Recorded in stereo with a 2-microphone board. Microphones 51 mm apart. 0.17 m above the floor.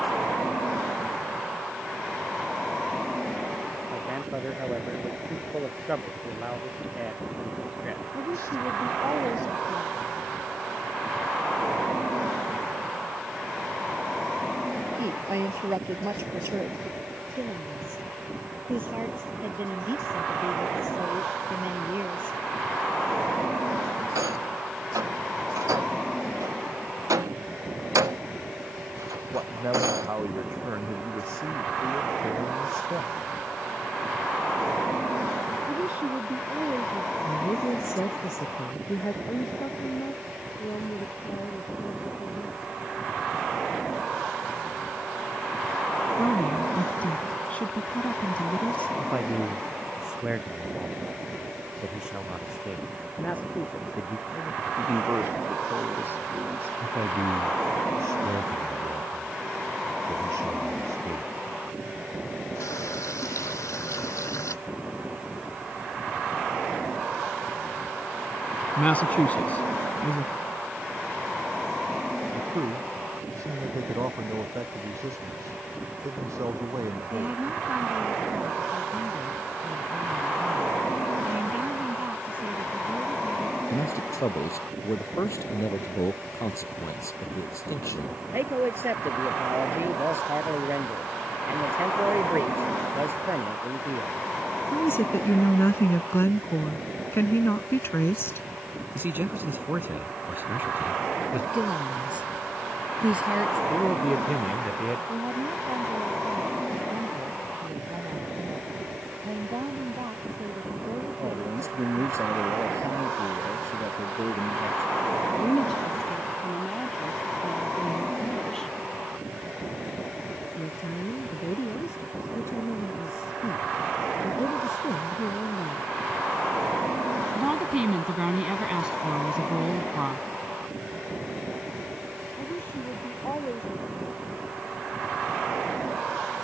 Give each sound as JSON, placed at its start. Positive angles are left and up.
{"t": 3.9, "sound": "a man speaking", "side_deg": -20}
{"t": 8.1, "sound": "a woman speaking", "side_deg": -75}
{"t": 15.0, "sound": "a woman speaking", "side_deg": -55}
{"t": 17.4, "sound": "a woman speaking", "side_deg": -45}
{"t": 24.1, "sound": "a rattle", "side_deg": -85}
{"t": 29.3, "sound": "a man speaking", "side_deg": -60}
{"t": 35.7, "sound": "a woman speaking", "side_deg": -30}
{"t": 37.2, "sound": "a woman speaking", "side_deg": 55}
{"t": 39.3, "sound": "a woman speaking", "side_deg": 75}
{"t": 46.2, "sound": "a woman speaking", "side_deg": 30}
{"t": 49.0, "sound": "a man speaking", "side_deg": -15}
{"t": 53.2, "sound": "a woman speaking", "side_deg": 30}
{"t": 54.8, "sound": "a man speaking", "side_deg": -45}
{"t": 56.8, "sound": "a man speaking", "side_deg": -65}
{"t": 62.6, "sound": "a running tap", "side_deg": 75}
{"t": 68.8, "sound": "a woman speaking", "side_deg": 30}
{"t": 72.3, "sound": "a man speaking", "side_deg": -70}
{"t": 77.1, "sound": "a woman speaking", "side_deg": -35}
{"t": 83.7, "sound": "a man speaking", "side_deg": 70}
{"t": 88.3, "sound": "a man speaking", "side_deg": -50}
{"t": 94.7, "sound": "a woman speaking", "side_deg": 50}
{"t": 99.0, "sound": "a man speaking", "side_deg": -40}
{"t": 101.5, "sound": "a woman speaking", "side_deg": -25}
{"t": 103.7, "sound": "a man speaking", "side_deg": -5}
{"t": 105.1, "sound": "a woman speaking", "side_deg": -80}
{"t": 111.2, "sound": "a man speaking", "side_deg": -65}
{"t": 115.3, "sound": "a woman speaking", "side_deg": 15}
{"t": 120.6, "sound": "a woman speaking", "side_deg": 60}
{"t": 127.3, "sound": "a woman speaking", "side_deg": -20}
{"t": 132.4, "sound": "a woman speaking", "side_deg": 40}